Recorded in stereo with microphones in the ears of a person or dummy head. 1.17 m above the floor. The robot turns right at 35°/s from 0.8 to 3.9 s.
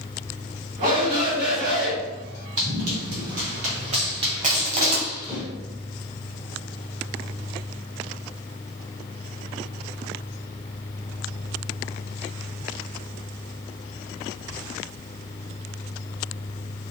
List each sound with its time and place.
0.8 s a shout: 140° right, 1.9 m; by 2.0 s 100° right, 1.9 m
2.6 s running footsteps: 35° right (ahead or behind), 1.9 m; by 5.4 s 10° right (ahead or behind), 1.8 m
4.4 s crushing: 40° right (ahead or behind), 0.9 m